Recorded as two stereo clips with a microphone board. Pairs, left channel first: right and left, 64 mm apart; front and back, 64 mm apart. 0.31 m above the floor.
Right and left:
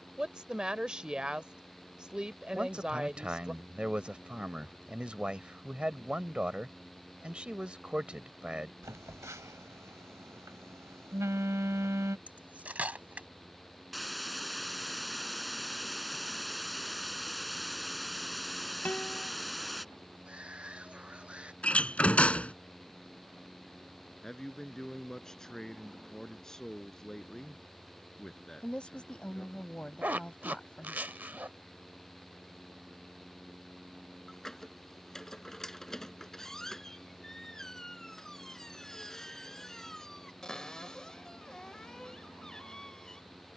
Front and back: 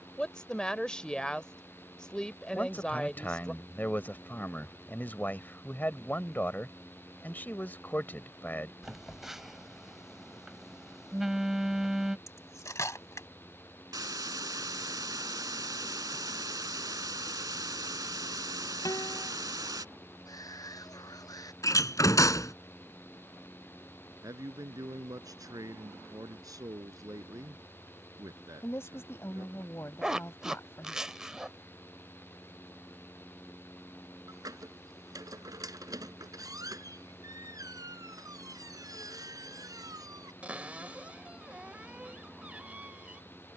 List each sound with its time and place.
0.2 s a woman speaking: 45° left
2.5 s a man speaking: 30° left
8.8 s a phone buzzing: 95° left
12.3 s cutlery clinking: 25° left
13.9 s a hiss: straight behind
18.9 s a guitar: 25° right
20.2 s a shout: 15° left
21.6 s a door slam: 20° right
24.2 s a man speaking: 175° right
28.6 s a woman speaking: 25° right
30.0 s a zipper: 110° left
34.3 s a squeak: 175° right
40.4 s a cupboard door: 155° right